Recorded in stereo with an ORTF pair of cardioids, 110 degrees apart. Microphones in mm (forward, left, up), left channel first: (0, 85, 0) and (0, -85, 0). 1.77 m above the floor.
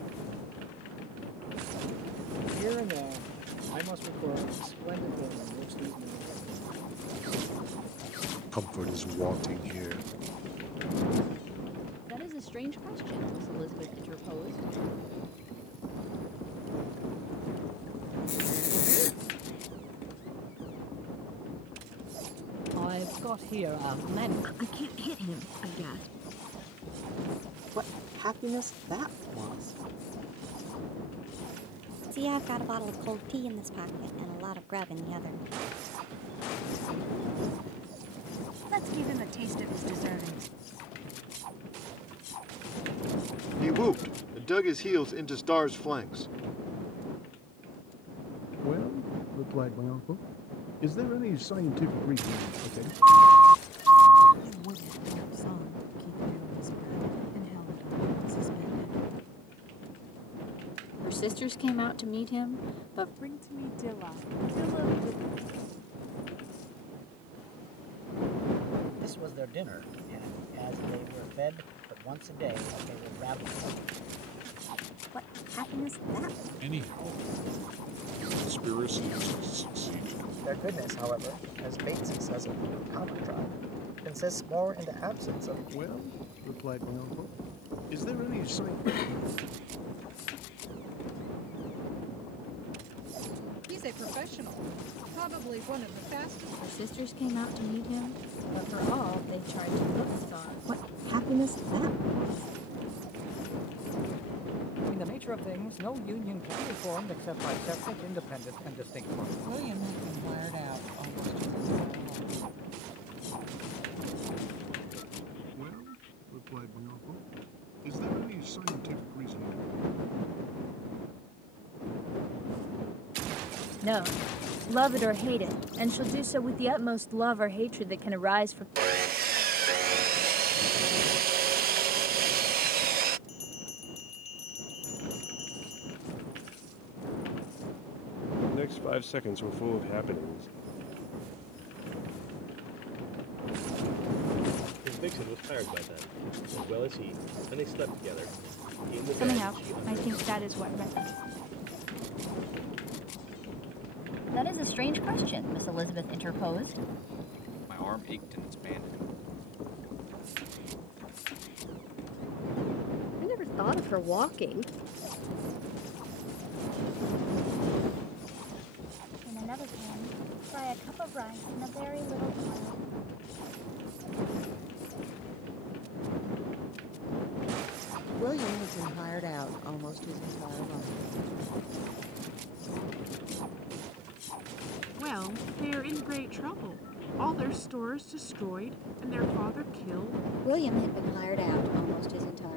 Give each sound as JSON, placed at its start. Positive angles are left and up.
{"t": 2.4, "sound": "a man speaking", "azimuth_deg": -65}
{"t": 8.5, "sound": "a man speaking", "azimuth_deg": 0}
{"t": 12.1, "sound": "a woman speaking", "azimuth_deg": 0}
{"t": 18.3, "sound": "a zipper", "azimuth_deg": 65}
{"t": 22.8, "sound": "a man speaking", "azimuth_deg": -40}
{"t": 24.4, "sound": "a woman speaking", "azimuth_deg": 10}
{"t": 27.8, "sound": "a woman speaking", "azimuth_deg": -25}
{"t": 32.1, "sound": "a woman speaking", "azimuth_deg": -30}
{"t": 38.7, "sound": "a woman speaking", "azimuth_deg": -70}
{"t": 43.6, "sound": "a man speaking", "azimuth_deg": 5}
{"t": 48.6, "sound": "a man speaking", "azimuth_deg": 65}
{"t": 53.0, "sound": "a siren", "azimuth_deg": -10}
{"t": 54.4, "sound": "a woman speaking", "azimuth_deg": 55}
{"t": 61.0, "sound": "a woman speaking", "azimuth_deg": 30}
{"t": 63.2, "sound": "a woman speaking", "azimuth_deg": 15}
{"t": 69.0, "sound": "a man speaking", "azimuth_deg": -65}
{"t": 75.1, "sound": "a woman speaking", "azimuth_deg": 15}
{"t": 76.6, "sound": "a man speaking", "azimuth_deg": -40}
{"t": 80.4, "sound": "a man speaking", "azimuth_deg": -20}
{"t": 85.7, "sound": "a man speaking", "azimuth_deg": 55}
{"t": 88.8, "sound": "a cough", "azimuth_deg": 60}
{"t": 93.7, "sound": "a woman speaking", "azimuth_deg": -60}
{"t": 96.6, "sound": "a woman speaking", "azimuth_deg": 35}
{"t": 100.7, "sound": "a woman speaking", "azimuth_deg": -25}
{"t": 104.9, "sound": "a man speaking", "azimuth_deg": 10}
{"t": 109.5, "sound": "a woman speaking", "azimuth_deg": -35}
{"t": 115.5, "sound": "a man speaking", "azimuth_deg": -70}
{"t": 118.7, "sound": "tapping", "azimuth_deg": 55}
{"t": 123.8, "sound": "a woman speaking", "azimuth_deg": -15}
{"t": 128.8, "sound": "sawing", "azimuth_deg": -60}
{"t": 133.3, "sound": "a bell", "azimuth_deg": 35}
{"t": 138.5, "sound": "a man speaking", "azimuth_deg": 40}
{"t": 144.8, "sound": "a man speaking", "azimuth_deg": -65}
{"t": 149.1, "sound": "a woman speaking", "azimuth_deg": -5}
{"t": 151.0, "sound": "a piano", "azimuth_deg": 60}
{"t": 154.3, "sound": "a woman speaking", "azimuth_deg": 10}
{"t": 157.7, "sound": "a man speaking", "azimuth_deg": 70}
{"t": 163.2, "sound": "a woman speaking", "azimuth_deg": 50}
{"t": 169.2, "sound": "a woman speaking", "azimuth_deg": -5}
{"t": 178.2, "sound": "a woman speaking", "azimuth_deg": 20}
{"t": 185.0, "sound": "a woman speaking", "azimuth_deg": 0}
{"t": 190.4, "sound": "a woman speaking", "azimuth_deg": 35}